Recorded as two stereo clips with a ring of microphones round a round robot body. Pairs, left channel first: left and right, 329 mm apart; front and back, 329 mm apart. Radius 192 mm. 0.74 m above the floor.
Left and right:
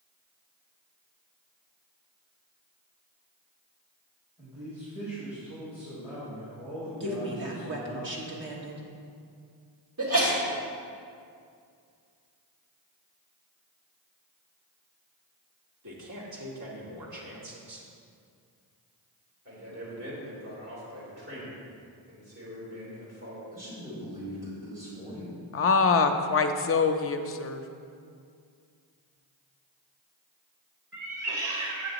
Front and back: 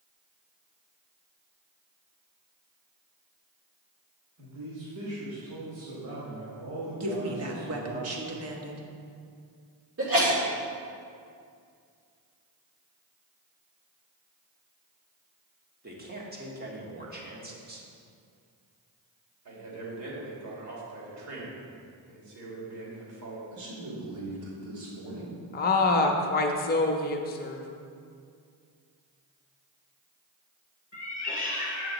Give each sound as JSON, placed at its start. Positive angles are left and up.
{"t": 4.4, "sound": "a man speaking", "azimuth_deg": -170, "distance_m": 2.0}
{"t": 7.0, "sound": "a woman speaking", "azimuth_deg": -140, "distance_m": 1.4}
{"t": 10.0, "sound": "a sneeze", "azimuth_deg": -135, "distance_m": 2.5}
{"t": 15.8, "sound": "a man speaking", "azimuth_deg": -120, "distance_m": 1.8}
{"t": 19.4, "sound": "a man speaking", "azimuth_deg": -150, "distance_m": 3.0}
{"t": 23.5, "sound": "a man speaking", "azimuth_deg": -155, "distance_m": 3.0}
{"t": 25.5, "sound": "a woman speaking", "azimuth_deg": 55, "distance_m": 0.6}
{"t": 30.9, "sound": "a cat meowing", "azimuth_deg": -65, "distance_m": 1.5}